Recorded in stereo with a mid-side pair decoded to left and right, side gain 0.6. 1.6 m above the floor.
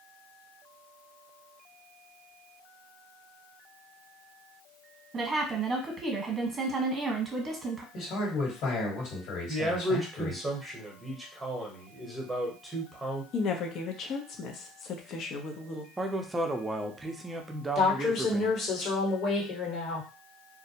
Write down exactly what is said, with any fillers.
But it happened that Uncle Peter had been sent on an errand to a distant part. His hardwood fire wasn't very The average satisfactory. consumption of each colony is about two pounds. He never gave a chance, miss, said Fisher with a little... Margot thought a while, pacing up and down. Doctors and nurses are on the way here now.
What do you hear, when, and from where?
5.1 s a woman speaking: 30° right, 1.2 m
7.9 s a man speaking: 60° left, 1.4 m
9.5 s a man speaking: 15° right, 1.0 m
13.3 s a woman speaking: 50° left, 0.7 m
16.0 s a man speaking: 20° right, 0.6 m
17.8 s a woman speaking: 55° left, 1.3 m